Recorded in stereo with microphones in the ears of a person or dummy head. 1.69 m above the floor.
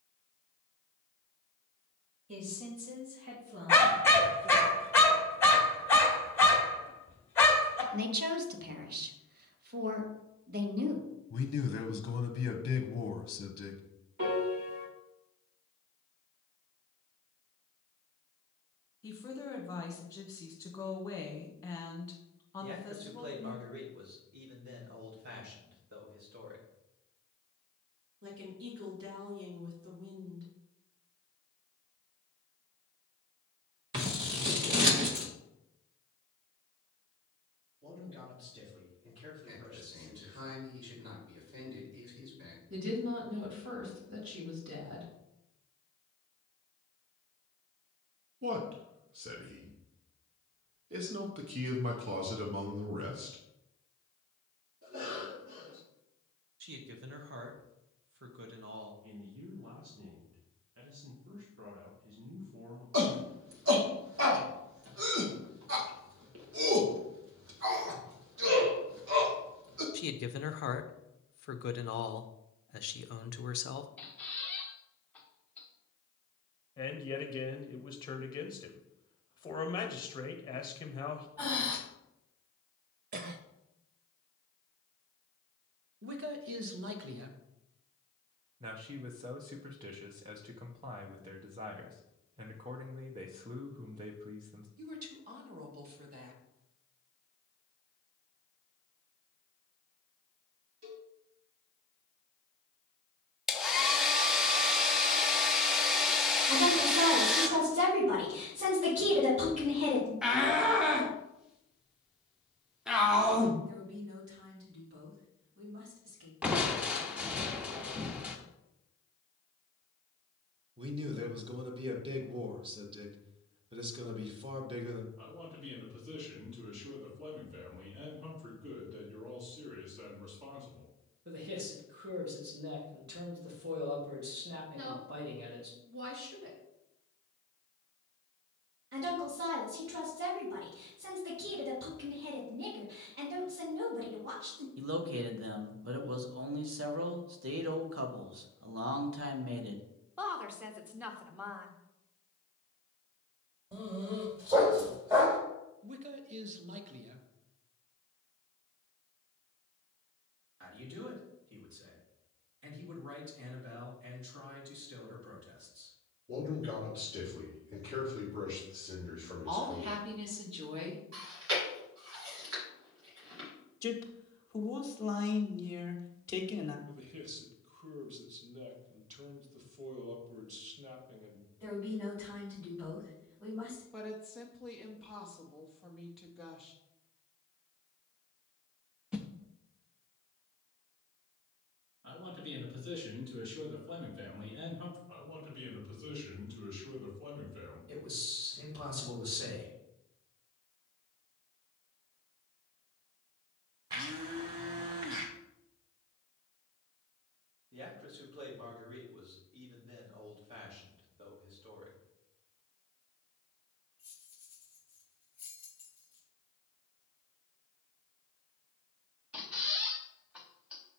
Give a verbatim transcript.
His senses had flown. And they chose to perish, for they knew. We knew there was going to be a big war, said Dick. He further advised the gypsies to go away and, on the, the actress festival... who played Marguerite was even then old-fashioned, though historic. Like an eagle dallying with the wind. Waldron got up stiffly and carefully brushed the same time he should not be offended if his back... They did not know at first that she was dead. What? Said he. Is not the key of my closet among the rest? She had given her heart for good and all. In the year last named, Edison first brought out his new form of... Oh! Oh! Ah! She had given her heart for good and all, as she owned to herself. And yet again it was turned against him, for a magistrate asked him how he... Wicca is likelier. Now she was so superstitious as to comply with their desires, and accordingly they slew whom they pleased them. You are too honorable for that. He trusts everybody. Sends the key to the pumpkin-headed. Ah! Ow! There will be no time to do both. We must escape. We knew there was going to be a big war, said Dick, but it's going to be far bigger than... I want to be in a position to assure the Fleming family and Humphrey Good that you're all serious and responsible. With a hiss, it curves its neck and turns the foil upwards, snapping no. and biting at its... Why should it? And Uncle Silas, he trusts everybody, sends the key to the pumpkin-headed nigger, and don't send nobody to watch them. He located them, but it was only several staid old couples, a long time mated. Father says it's nothing of mine. Wicca is likelier. How do you do it? He would say. And he would write Annabelle and try to still her protests. Waldron got up stiffly and carefully brushed the cinders from his All feet. Happiness and joy. Jip, who was lying near, taking a nap. With a hiss, it curves its neck and turns the foil upwards, snapping and... There will be no time to do both. We must... But it's simply impossible for me to gush. I want to be in a position to assure the Fleming family and Humphrey... I want to be in a position to assure the Fleming family... It was impossible to say. The actress who played Marguerite was even then old-fashioned, though historic.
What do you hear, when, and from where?
2.3 s a woman speaking: 40° right (ahead or behind), 1.5 m; by 4.7 s 70° right (ahead or behind), 3 m
3.7 s a dog barking: 15° left (ahead or behind), 1.4 m
7.9 s a woman speaking: 60° right (ahead or behind), 1.0 m
11.3 s a man speaking: 55° left (ahead or behind), 0.8 m
14.2 s a piano: 70° right (ahead or behind), 2 m
19.0 s a woman speaking: 20° left (ahead or behind), 1.5 m
22.6 s a man speaking: 55° right (ahead or behind), 1.4 m
28.2 s a woman speaking: 75° right (ahead or behind), 2.5 m
33.9 s scissors: 30° right (ahead or behind), 1.0 m
37.8 s a man speaking: 35° right (ahead or behind), 3 m
39.5 s a man speaking: 65° right (ahead or behind), 3.5 m
42.7 s a woman speaking: 80° right, 3 m
48.4 s a man speaking: 40° right (ahead or behind), 0.7 m
54.8 s a cough: 50° right (ahead or behind), 3.5 m
56.6 s a man speaking: 70° right (ahead or behind), 0.9 m
59.0 s a man speaking: 80° right, 1.2 m
62.9 s a shout: 85° right, 1.5 m
69.9 s a man speaking: 65° left (ahead or behind), 0.5 m
74.0 s a squeak: 10° left (ahead or behind), 0.8 m
76.8 s a man speaking: 25° left (ahead or behind), 0.9 m
81.4 s breathing: 5° right (ahead or behind), 3.5 m
83.1 s a cough: 50° right (ahead or behind), 0.5 m
86.0 s a man speaking: 80° right, 0.9 m
88.6 s a man speaking: 25° right (ahead or behind), 0.6 m
94.8 s a woman speaking: 50° right (ahead or behind), 1.6 m
100.8 s a cowbell: 45° right (ahead or behind), 2 m
103.5 s a hair dryer: 5° right (ahead or behind), 0.7 m
106.5 s a woman speaking: 40° right (ahead or behind), 2.5 m
110.2 s a shout: centre (ahead or behind), 0.9 m
113.7 s a woman speaking: 75° right (ahead or behind), 2 m
116.4 s crushing: 10° right (ahead or behind), 0.8 m
120.8 s a man speaking: 30° right (ahead or behind), 1.0 m
125.2 s a man speaking: 35° right (ahead or behind), 3.5 m
131.2 s a man speaking: 55° right (ahead or behind), 1.8 m
134.7 s a woman speaking: 80° right, 2 m
138.9 s a woman speaking: 70° right (ahead or behind), 1.3 m
144.8 s a man speaking: 80° right, 0.8 m
150.2 s a woman speaking: 10° right (ahead or behind), 0.9 m
153.7 s a dog barking: 20° right (ahead or behind), 1.7 m
155.8 s a man speaking: 45° right (ahead or behind), 0.7 m
160.6 s a man speaking: 75° right (ahead or behind), 2.5 m
166.3 s a man speaking: 40° right (ahead or behind), 3.5 m
169.4 s a woman speaking: 30° right (ahead or behind), 1.6 m
171.1 s chewing: 85° right, 2.5 m
173.8 s a man speaking: 15° left (ahead or behind), 0.9 m
176.9 s a man speaking: 40° right (ahead or behind), 1.4 m
181.6 s a woman speaking: 10° right (ahead or behind), 3.5 m
183.9 s a woman speaking: 5° right (ahead or behind), 0.7 m
189.1 s a whoosh: 5° right (ahead or behind), 0.6 m
192.0 s a man speaking: 80° right, 3 m
195.1 s a man speaking: 60° right (ahead or behind), 3.5 m
197.9 s a man speaking: 70° right (ahead or behind), 3 m
203.9 s a blender: 20° right (ahead or behind), 0.5 m
207.7 s a man speaking: 35° right (ahead or behind), 1.9 m
214.0 s keys jangling: 10° right (ahead or behind), 2 m
219.3 s a squeak: 5° right (ahead or behind), 0.7 m